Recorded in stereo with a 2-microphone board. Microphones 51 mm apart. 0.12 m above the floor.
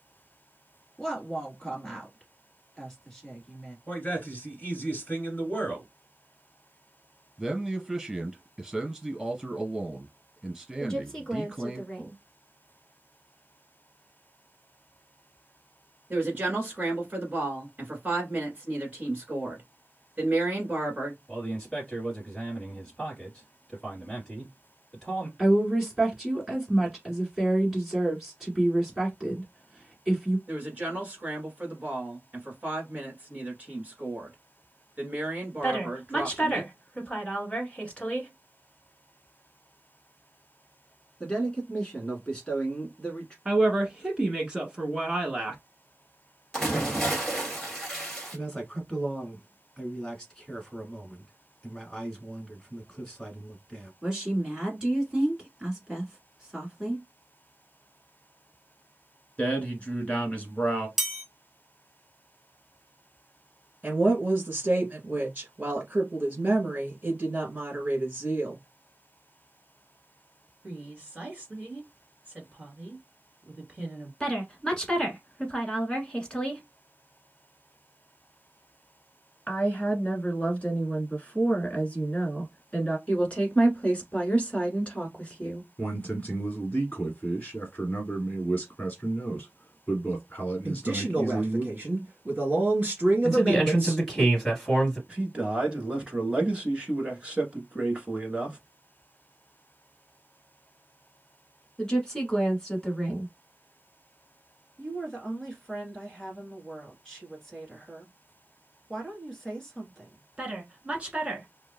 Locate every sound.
1.0 s a woman speaking: 10° left (ahead or behind), 1.8 m
3.9 s a man speaking: 30° left (ahead or behind), 1.5 m
7.4 s a man speaking: 5° right (ahead or behind), 1.3 m
10.8 s a woman speaking: 10° left (ahead or behind), 1.6 m
16.1 s a woman speaking: 25° right (ahead or behind), 1.4 m
21.3 s a man speaking: 5° left (ahead or behind), 1.6 m
25.4 s a woman speaking: 10° right (ahead or behind), 1.8 m
30.5 s a woman speaking: 30° right (ahead or behind), 1.4 m
35.6 s a woman speaking: 20° left (ahead or behind), 1.4 m
41.2 s a man speaking: 15° left (ahead or behind), 1.1 m
43.5 s a woman speaking: 15° right (ahead or behind), 1.0 m
46.5 s a splash: 5° left (ahead or behind), 1.5 m
48.3 s a man speaking: 15° left (ahead or behind), 1.2 m
54.0 s a woman speaking: 15° right (ahead or behind), 1.7 m
59.4 s a man speaking: 25° left (ahead or behind), 1.1 m
61.0 s a chime: 5° right (ahead or behind), 0.6 m
63.8 s a woman speaking: 25° right (ahead or behind), 1.3 m
70.6 s a woman speaking: 25° right (ahead or behind), 1.9 m
74.2 s a woman speaking: 15° left (ahead or behind), 1.1 m
79.5 s a woman speaking: 25° left (ahead or behind), 1.2 m
83.1 s a woman speaking: 25° left (ahead or behind), 1.2 m
85.8 s a man speaking: 25° left (ahead or behind), 1.6 m
90.7 s a man speaking: 35° right (ahead or behind), 1.9 m
93.2 s a man speaking: centre (ahead or behind), 1.9 m
95.1 s a man speaking: 20° right (ahead or behind), 1.2 m
101.8 s a woman speaking: 10° left (ahead or behind), 1.2 m
104.8 s a woman speaking: 5° left (ahead or behind), 1.4 m
110.4 s a woman speaking: 25° right (ahead or behind), 1.1 m